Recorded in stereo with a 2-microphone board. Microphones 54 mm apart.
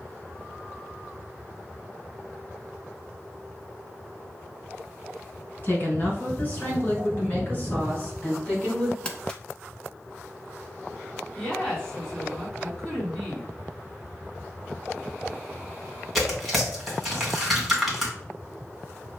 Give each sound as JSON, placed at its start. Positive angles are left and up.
{"t": 5.6, "sound": "a woman speaking", "side_deg": 45, "distance_m": 1.7}
{"t": 9.1, "sound": "crumpling", "side_deg": 15, "distance_m": 0.6}
{"t": 11.4, "sound": "a woman speaking", "side_deg": 15, "distance_m": 1.7}
{"t": 16.1, "sound": "tearing paper", "side_deg": 0, "distance_m": 1.6}